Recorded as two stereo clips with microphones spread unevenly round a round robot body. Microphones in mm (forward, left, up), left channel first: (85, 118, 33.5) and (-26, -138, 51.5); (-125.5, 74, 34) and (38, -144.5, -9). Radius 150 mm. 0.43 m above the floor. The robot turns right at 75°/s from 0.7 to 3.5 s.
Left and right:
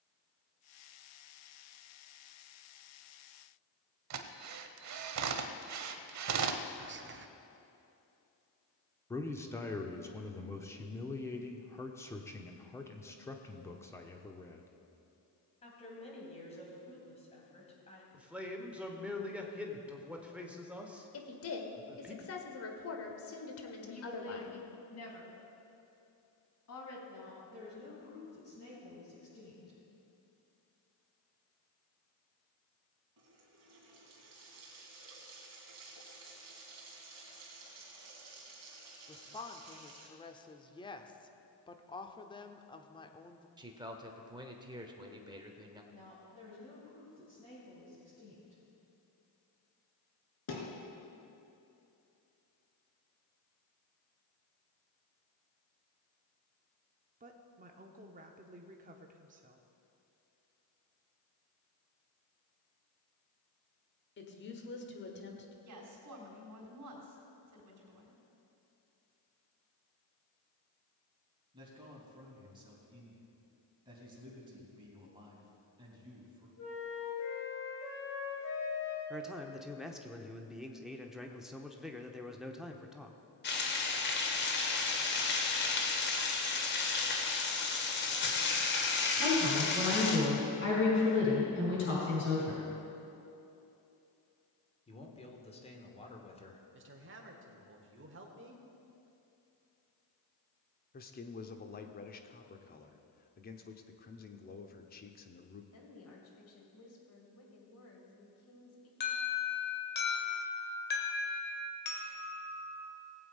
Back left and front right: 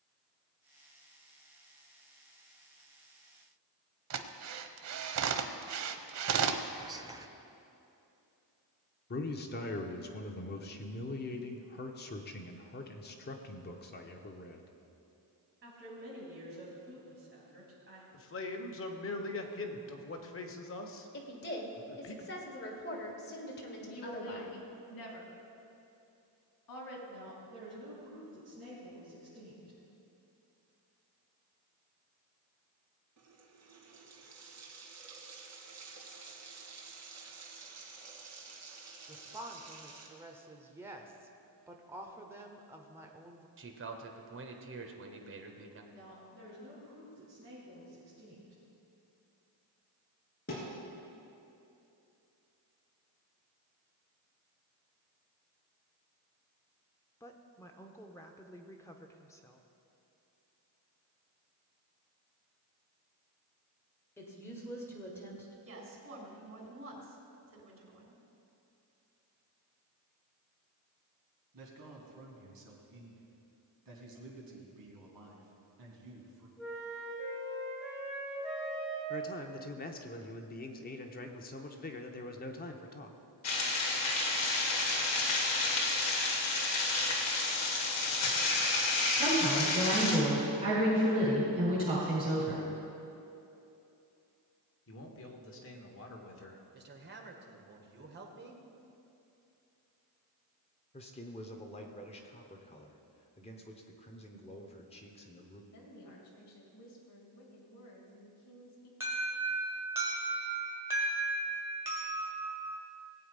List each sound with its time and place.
4.1 s a drill: 85° right, 0.8 m
6.8 s whispering: 105° right, 0.8 m
9.1 s a man speaking: 125° left, 0.9 m
15.6 s a woman speaking: straight ahead, 3.5 m
18.1 s a man speaking: 160° left, 1.2 m
21.1 s a woman speaking: 70° left, 1.6 m
23.8 s a woman speaking: 105° left, 3 m
27.1 s a woman speaking: 15° left, 4.5 m
33.2 s a running tap: 80° right, 2.5 m
39.1 s a woman speaking: 10° left, 0.9 m
43.6 s a man speaking: 40° right, 1.3 m
45.9 s a woman speaking: 5° right, 4 m
50.5 s a thud: 65° left, 2.5 m
57.2 s a woman speaking: 145° right, 0.8 m
64.2 s a woman speaking: 40° left, 1.7 m
65.6 s a woman speaking: 90° right, 3 m
71.5 s a man speaking: 40° right, 3.5 m
76.6 s a flute: 35° left, 5 m
79.1 s a man speaking: 150° left, 0.9 m
83.4 s frying: 100° left, 1.7 m
89.2 s a woman speaking: 20° left, 5 m
94.9 s a man speaking: 115° left, 1.4 m
96.7 s a man speaking: 80° right, 1.6 m
100.9 s a man speaking: 60° left, 1.0 m
105.7 s a woman speaking: 95° left, 2.5 m
109.0 s an alarm: 20° left, 2.0 m